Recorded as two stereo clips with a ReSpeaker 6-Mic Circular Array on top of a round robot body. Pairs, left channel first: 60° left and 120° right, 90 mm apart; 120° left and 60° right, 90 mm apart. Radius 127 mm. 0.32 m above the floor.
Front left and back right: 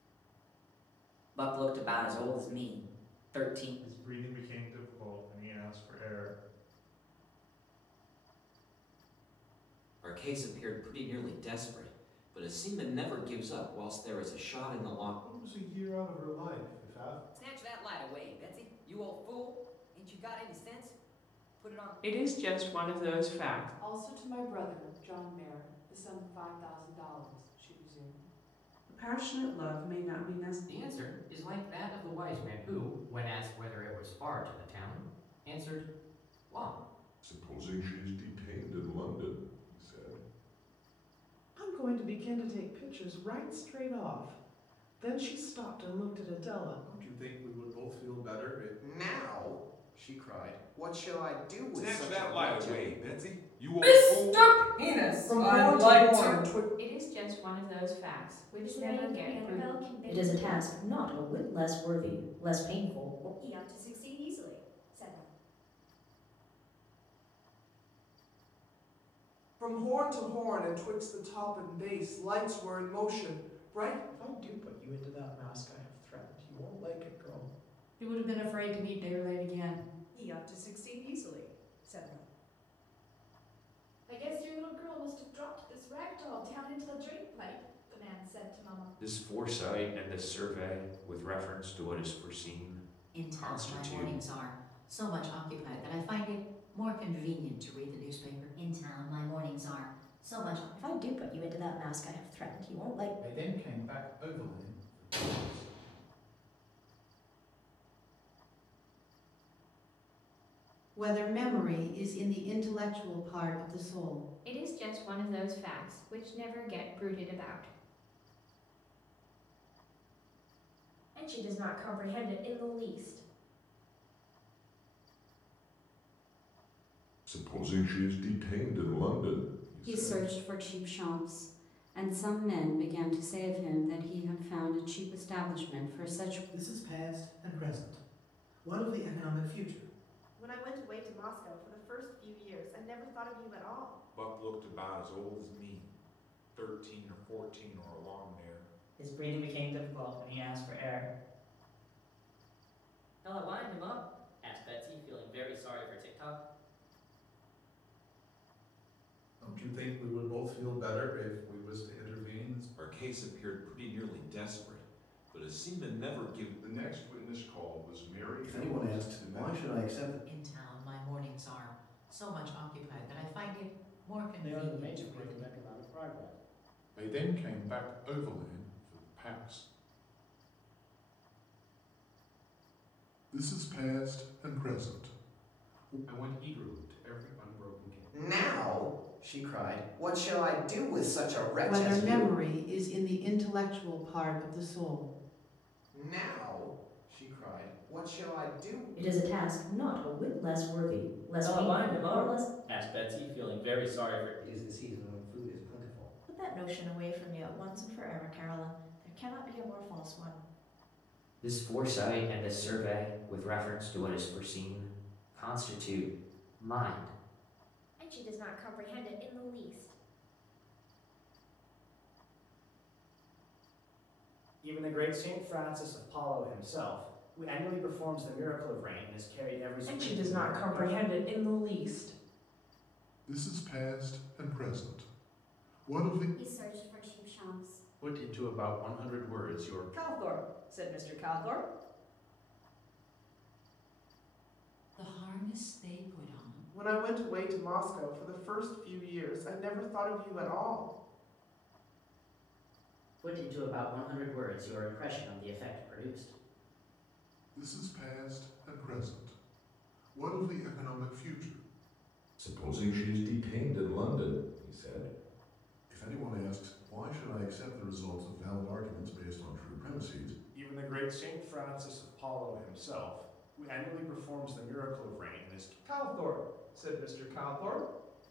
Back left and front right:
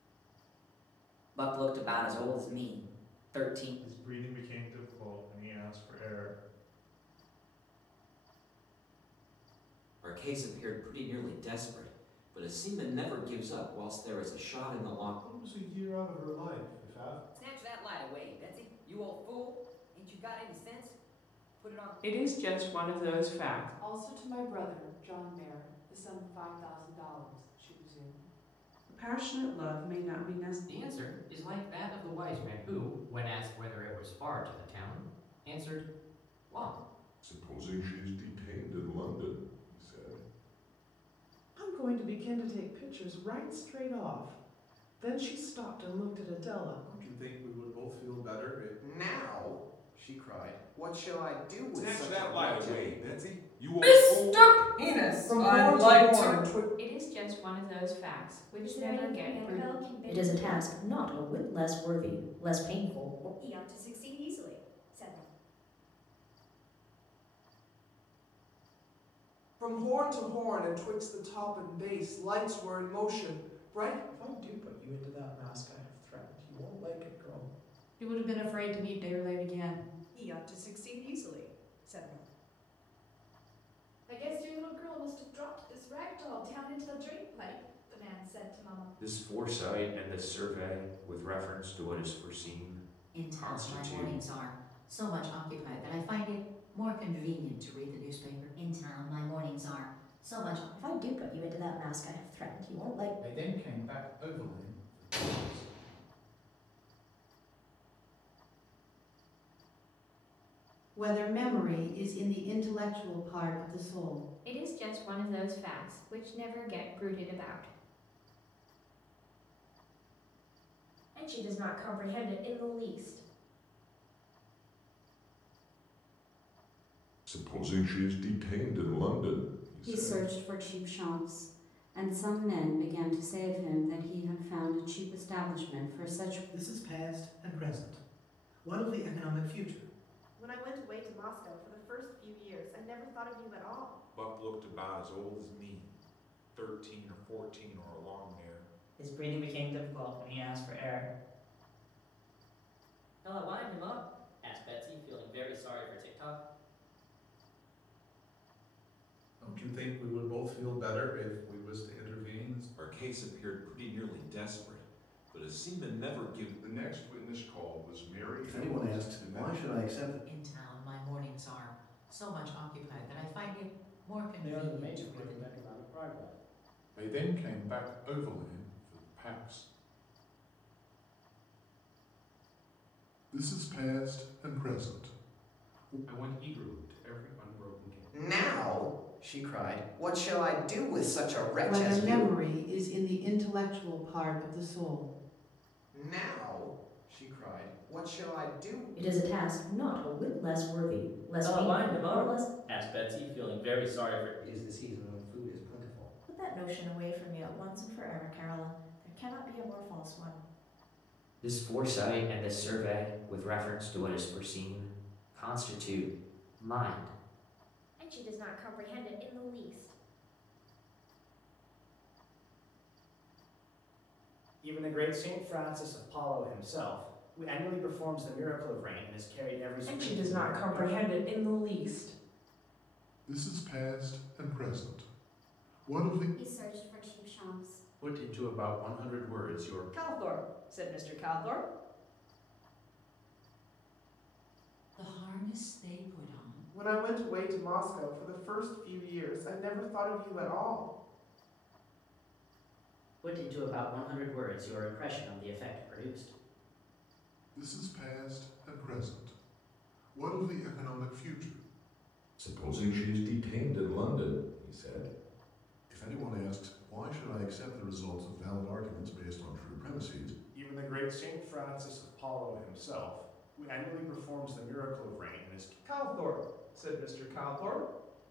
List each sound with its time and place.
1.4 s a man speaking: 80° right, 1.0 m
3.8 s a man speaking: 85° right, 2.0 m
10.0 s a man speaking: 40° right, 1.4 m
15.2 s a man speaking: 75° right, 1.8 m
17.4 s a man speaking: 30° right, 1.0 m
22.0 s a woman speaking: 135° left, 0.8 m
23.8 s a woman speaking: 85° left, 1.3 m
28.9 s a woman speaking: 15° left, 1.1 m
30.7 s a man speaking: 75° right, 2.0 m
37.2 s a man speaking: 95° right, 1.3 m
41.6 s a woman speaking: 55° right, 1.2 m
46.9 s a man speaking: 60° right, 1.1 m
48.8 s a man speaking: 135° left, 0.9 m
51.8 s a man speaking: 130° left, 0.9 m
53.8 s a shout: 155° right, 1.3 m
55.3 s a woman speaking: 40° right, 1.5 m
56.8 s a woman speaking: 145° right, 1.3 m
58.6 s a woman speaking: 80° right, 1.2 m
60.1 s a woman speaking: 155° right, 1.4 m
63.4 s a woman speaking: 115° right, 1.9 m
69.6 s a woman speaking: 65° right, 1.4 m
74.1 s a woman speaking: 15° right, 1.3 m
78.0 s a woman speaking: 165° right, 1.1 m
80.1 s a woman speaking: 25° left, 0.9 m
84.1 s a woman speaking: 115° right, 1.4 m
89.0 s a man speaking: 20° right, 1.0 m
93.1 s a woman speaking: 45° right, 1.6 m
98.6 s a woman speaking: 130° right, 1.7 m
100.8 s a woman speaking: 30° right, 1.1 m
103.2 s a man speaking: 90° right, 1.8 m
105.1 s an explosion: 140° right, 0.7 m
111.0 s a woman speaking: 155° left, 1.2 m
114.5 s a woman speaking: 60° right, 1.3 m
121.2 s a woman speaking: 95° right, 1.7 m
127.3 s a man speaking: 30° left, 0.9 m
129.9 s a woman speaking: 30° right, 1.0 m
136.5 s a man speaking: 135° right, 2.0 m
140.4 s a woman speaking: straight ahead, 1.1 m
144.2 s a man speaking: 35° left, 0.9 m
149.0 s a man speaking: 135° right, 1.9 m
153.2 s a man speaking: 60° right, 1.4 m
159.4 s a man speaking: 135° right, 1.4 m
162.8 s a man speaking: 60° right, 1.3 m
166.6 s a man speaking: 90° right, 1.5 m
168.4 s a man speaking: straight ahead, 1.5 m
170.3 s a woman speaking: straight behind, 1.3 m
174.4 s a man speaking: 95° left, 1.1 m
177.0 s a man speaking: 55° right, 1.0 m
183.3 s a man speaking: 95° right, 0.9 m
186.1 s a man speaking: 120° right, 1.4 m
188.1 s a man speaking: 150° right, 1.0 m
191.7 s a woman speaking: 25° right, 1.0 m
195.9 s a man speaking: 140° right, 1.9 m
199.0 s a woman speaking: 155° right, 1.5 m
201.4 s a man speaking: 135° right, 1.8 m
204.4 s a man speaking: 90° right, 1.8 m
206.3 s a woman speaking: 165° left, 1.1 m
211.4 s a man speaking: 30° left, 1.2 m
218.0 s a woman speaking: 5° left, 0.9 m
224.6 s a man speaking: 100° right, 1.8 m
229.9 s a woman speaking: 110° right, 1.8 m
233.3 s a man speaking: straight ahead, 0.9 m
236.4 s a woman speaking: 165° right, 1.1 m
238.0 s a man speaking: 10° right, 1.1 m
239.9 s a woman speaking: 130° right, 0.9 m
245.0 s a woman speaking: 110° left, 1.2 m
246.7 s a woman speaking: 140° left, 0.9 m
253.2 s a man speaking: 140° right, 0.9 m
257.6 s a man speaking: 140° right, 1.8 m
262.4 s a man speaking: 85° right, 1.7 m
265.9 s a man speaking: 155° right, 1.2 m
270.6 s a man speaking: 175° left, 1.0 m
275.9 s a woman speaking: 105° right, 1.6 m